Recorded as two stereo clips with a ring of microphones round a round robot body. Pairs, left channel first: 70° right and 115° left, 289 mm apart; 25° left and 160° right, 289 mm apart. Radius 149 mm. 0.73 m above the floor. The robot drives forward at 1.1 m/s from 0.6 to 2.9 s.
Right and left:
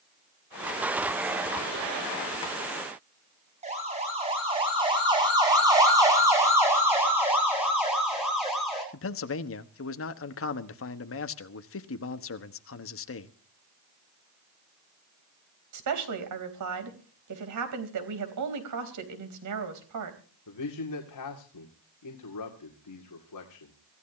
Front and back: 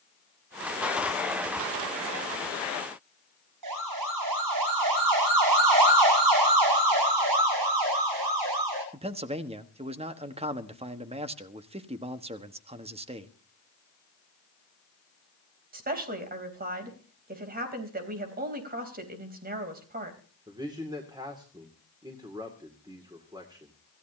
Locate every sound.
3.6 s a siren: straight behind, 9 m; by 8.8 s 155° right, 11 m
8.9 s a man speaking: 95° right, 1.3 m
15.7 s a woman speaking: 140° left, 3.5 m
20.5 s a man speaking: 80° right, 2.5 m